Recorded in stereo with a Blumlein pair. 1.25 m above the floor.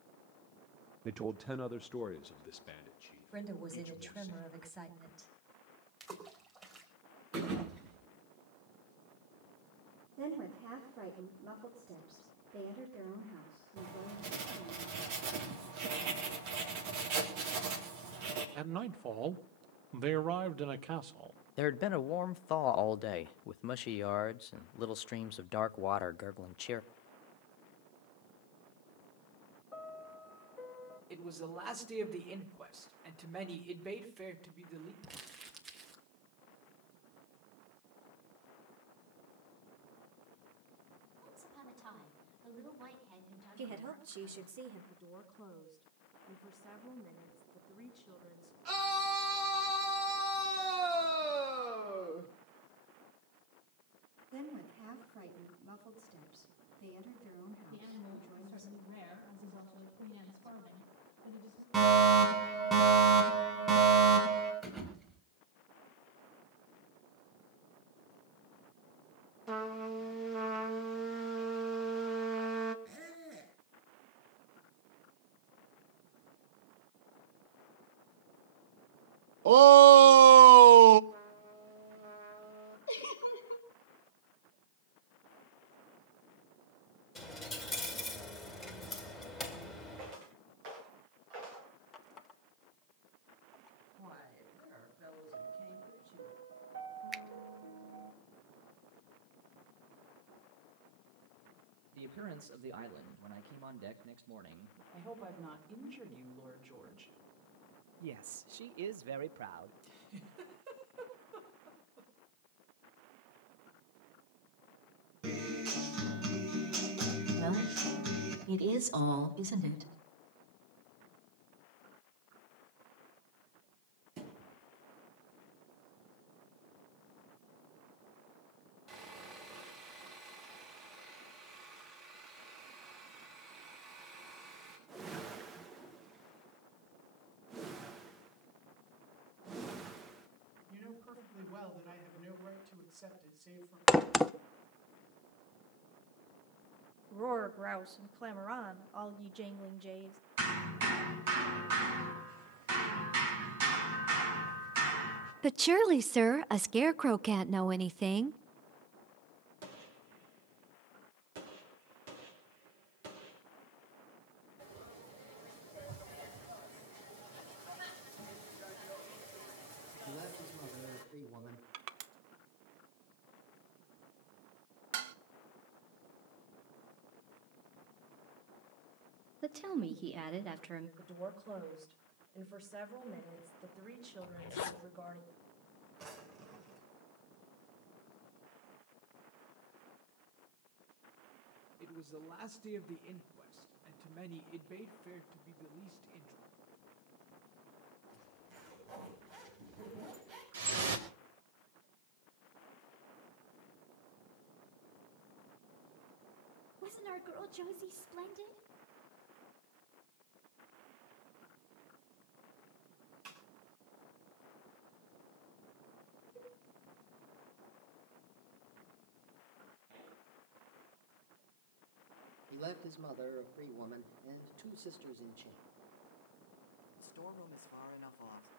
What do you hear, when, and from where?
1.1 s a man speaking: 30° right, 0.6 m; by 4.3 s 60° left, 1.9 m
3.3 s a woman speaking: straight ahead, 4 m
6.0 s a splash: 5° right, 5 m
7.3 s a thud: 40° right, 8.5 m
10.2 s a woman speaking: 40° right, 4 m
13.8 s writing: 50° right, 3.5 m
18.6 s a man speaking: 35° right, 1.4 m
21.6 s a man speaking: 40° left, 0.6 m
29.7 s a piano: 20° left, 2.0 m
31.1 s a man speaking: 25° right, 4.5 m
35.0 s crumpling: 15° right, 3 m
41.2 s a woman speaking: 25° right, 8.5 m
43.6 s a woman speaking: 55° right, 3 m
44.9 s a woman speaking: 20° left, 3 m
48.6 s a scream: 35° right, 2.5 m
54.3 s a woman speaking: 55° right, 7 m
57.7 s a woman speaking: 65° right, 5 m
61.7 s a fire alarm: 15° right, 8.5 m
64.6 s a thud: 5° right, 5 m
69.5 s a trumpet: straight ahead, 2.5 m
72.8 s a squeak: 5° right, 6 m
79.5 s a shout: 60° right, 0.5 m
81.1 s a trumpet: 65° right, 3 m
82.9 s a giggle: 70° left, 1.7 m
87.2 s a dropped coin: 15° left, 3 m
90.0 s footsteps: 50° right, 7.5 m
91.9 s a running tap: 20° left, 1.8 m
94.0 s a woman speaking: 45° right, 9.5 m
95.3 s a piano: 65° right, 1.5 m
97.1 s a finger snap: 10° right, 0.5 m
101.9 s a man speaking: 50° right, 1.5 m
104.9 s a woman speaking: 20° right, 5 m
108.0 s a man speaking: 60° right, 0.7 m
109.8 s a giggle: 35° right, 5 m
115.2 s a guitar: 40° right, 8 m
117.3 s a woman speaking: 60° right, 3.5 m
124.2 s a thud: 35° right, 4.5 m
128.9 s sawing: 25° right, 7 m
134.9 s a whoosh: 20° right, 1.5 m
140.7 s a man speaking: 20° right, 8 m
143.9 s a crack: 5° left, 0.6 m
147.1 s a woman speaking: 20° right, 1.8 m
150.4 s hammering: 55° right, 5 m
155.4 s a woman speaking: 15° right, 0.5 m
159.6 s a gunshot: 55° right, 4 m
164.6 s frying: 65° right, 5.5 m
170.0 s a man speaking: 55° right, 7.5 m
171.7 s crushing: 45° right, 0.8 m
174.9 s dishes clattering: 55° right, 0.7 m
179.4 s a woman speaking: 25° right, 2 m
181.0 s a woman speaking: 30° right, 5.5 m
184.2 s a zipper: 50° left, 1.1 m
186.0 s a drawer: 25° right, 3.5 m
191.8 s a man speaking: 30° right, 1.8 m
198.1 s a zipper: 45° right, 9 m
200.5 s dripping: 70° right, 2.5 m
206.8 s a woman speaking: 55° right, 3.5 m
213.2 s a snare drum: 40° right, 5.5 m
216.3 s a cowbell: 30° right, 9 m
219.9 s a pop: 50° right, 7 m
222.5 s a man speaking: 65° right, 1.8 m
227.0 s a man speaking: 65° left, 1.5 m